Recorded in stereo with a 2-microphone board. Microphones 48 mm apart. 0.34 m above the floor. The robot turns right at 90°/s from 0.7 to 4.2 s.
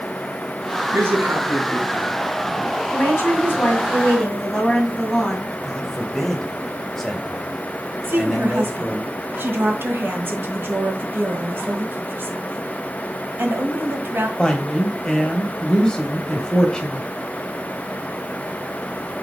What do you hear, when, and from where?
0.9 s a man speaking: 105° right, 2.5 m; by 2.1 s 5° left, 2.5 m
2.9 s a woman speaking: 50° left, 2.0 m; by 5.5 s 165° left, 2.0 m
5.6 s a man speaking: 5° left (ahead or behind), 1.5 m
8.0 s a woman speaking: 60° right (ahead or behind), 1.6 m
14.4 s a woman speaking: 15° left (ahead or behind), 1.6 m